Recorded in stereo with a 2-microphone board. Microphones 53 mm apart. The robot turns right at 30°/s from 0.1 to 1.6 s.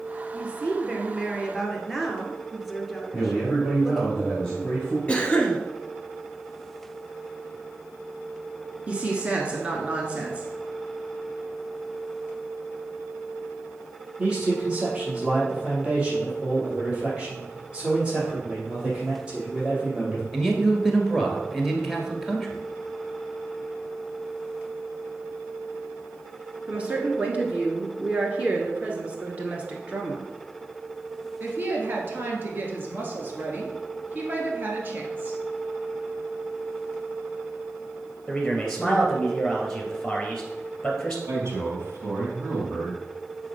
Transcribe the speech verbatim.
You seem very merry about it now, observed John. Nearly everybody knows that I was a great fool. He sees sense and not nonsense. These two conceptions lie at the foundation of all other reflection. So inseparably are they connected with every mode of... And yet you have been abroad and in Catholic country. From a certain point of view, we are here in the presence of a domestic drama. If he had had time to get his muscles ready, he might have had a chance. The reader may smile at the meteorology of the Far East, but... By Jove, Florian Hurlbird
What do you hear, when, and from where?
0.3 s a woman speaking: 40° right, 1.4 m; by 4.1 s straight ahead, 1.4 m
3.1 s a man speaking: 10° left (ahead or behind), 3 m
5.1 s a cough: 20° left (ahead or behind), 1.2 m
8.9 s a woman speaking: 25° right (ahead or behind), 1.1 m
14.2 s a man speaking: 20° right (ahead or behind), 3.5 m
20.3 s a man speaking: 5° right (ahead or behind), 1.4 m
26.7 s a woman speaking: 25° right (ahead or behind), 1.3 m
31.4 s a woman speaking: 35° right (ahead or behind), 1.8 m
38.3 s a man speaking: 10° left (ahead or behind), 1.8 m
41.3 s a man speaking: 55° right (ahead or behind), 3 m